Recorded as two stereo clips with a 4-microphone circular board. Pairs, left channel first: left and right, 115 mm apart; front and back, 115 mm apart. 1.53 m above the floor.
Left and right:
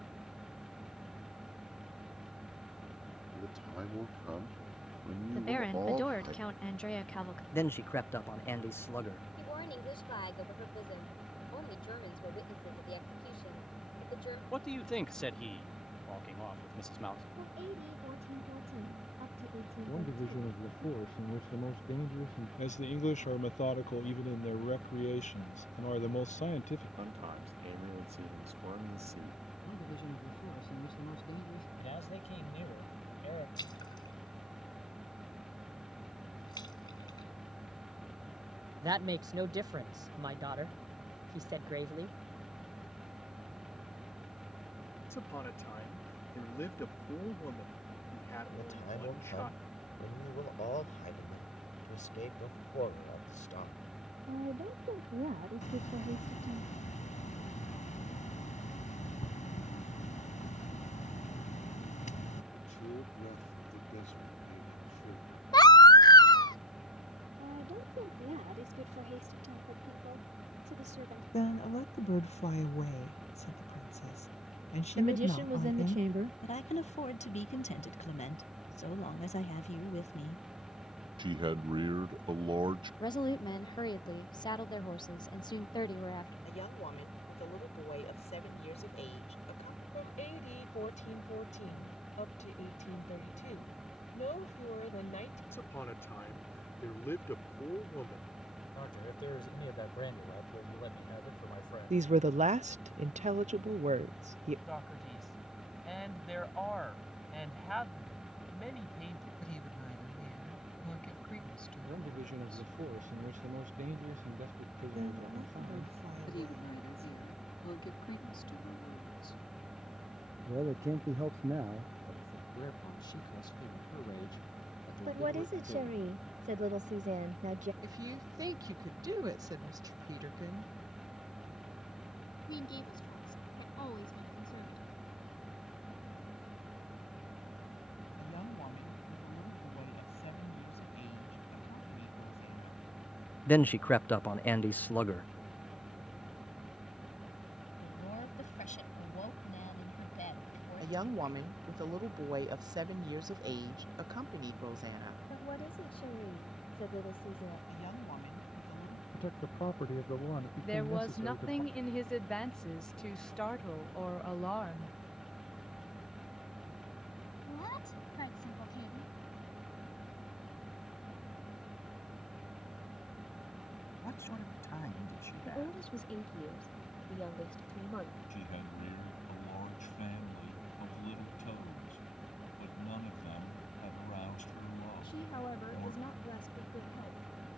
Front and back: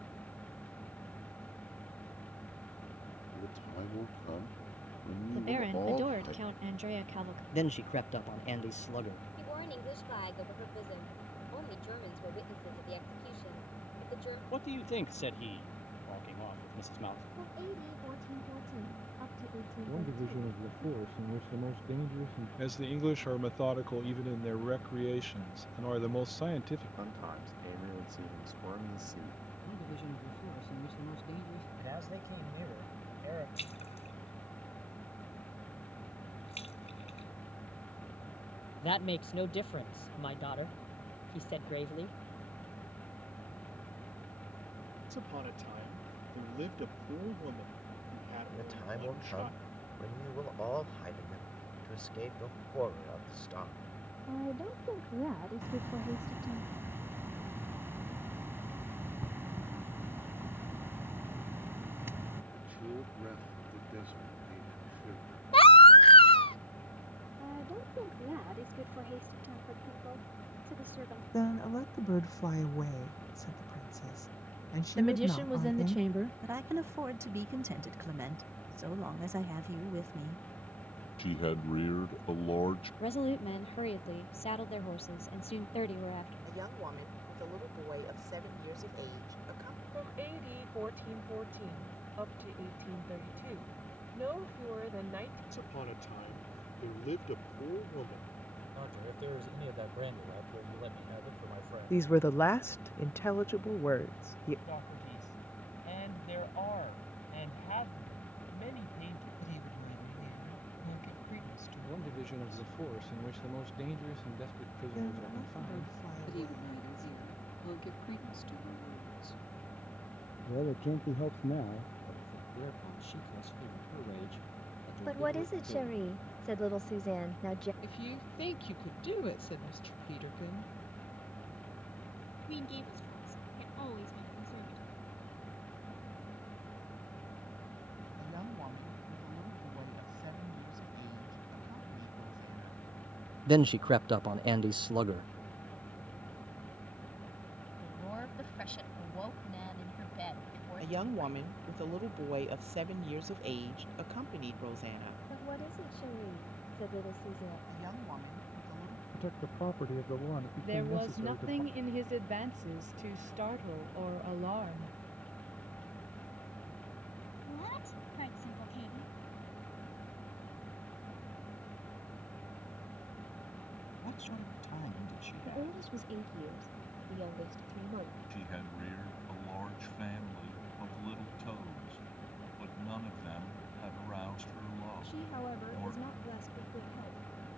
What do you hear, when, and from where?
3.3 s a man speaking: straight ahead; by 6.3 s 40° right
5.3 s a woman speaking: 170° left
7.5 s a man speaking: 20° left
9.4 s a woman speaking: 40° left
14.5 s a man speaking: 5° left
17.4 s a woman speaking: 120° right
19.9 s a man speaking: 145° left
22.6 s a man speaking: 90° left
27.0 s a man speaking: 125° right
29.6 s a man speaking: 40° left
31.8 s a man speaking: 115° left
33.6 s a splash: 35° left
38.8 s a woman speaking: 35° right
45.1 s a man speaking: 160° left
48.5 s a man speaking: 80° left
54.3 s a woman speaking: 95° right
55.6 s a hiss: 110° left
62.5 s a man speaking: 105° left
65.5 s a baby crying: 35° left
67.4 s a woman speaking: 105° right
71.3 s a woman speaking: 60° left
75.0 s a woman speaking: 95° right
76.4 s a woman speaking: 110° left
81.2 s a man speaking: 40° right
83.0 s a woman speaking: 35° left
86.5 s a woman speaking: 120° left
89.9 s a woman speaking: 105° left
95.5 s a man speaking: 20° left
98.8 s a man speaking: 140° left
101.9 s a woman speaking: 70° right
104.7 s a man speaking: straight ahead
109.4 s a woman speaking: 5° left
111.9 s a man speaking: 85° right
115.0 s a woman speaking: 60° right
116.3 s a woman speaking: 40° left
120.5 s a man speaking: 25° right
122.5 s a man speaking: 35° left
125.0 s a woman speaking: 85° right
127.8 s a woman speaking: 35° right
132.5 s a woman speaking: 35° left
138.2 s a woman speaking: 125° left
143.5 s a man speaking: 160° left
147.8 s a woman speaking: 80° left
150.8 s a woman speaking: 145° right
155.3 s a woman speaking: 45° left
157.7 s a woman speaking: 120° left
159.1 s a man speaking: 40° left
160.6 s a woman speaking: 175° left
167.5 s a woman speaking: 35° left
174.0 s a man speaking: 20° left
175.4 s a woman speaking: 170° left
178.3 s a man speaking: 85° left
185.0 s a woman speaking: 40° left